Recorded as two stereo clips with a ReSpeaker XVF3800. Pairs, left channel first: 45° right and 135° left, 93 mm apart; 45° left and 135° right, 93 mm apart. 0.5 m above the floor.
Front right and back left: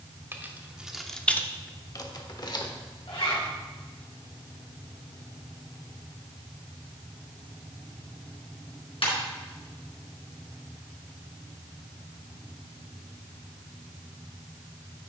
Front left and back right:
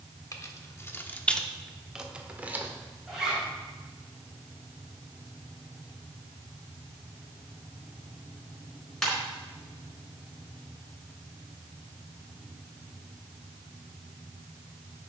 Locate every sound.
0.3 s keys jangling: 80° left, 0.9 m; by 2.7 s 70° right, 1.1 m
3.1 s a zipper: 55° right, 3.5 m
9.0 s a ringtone: 40° right, 4 m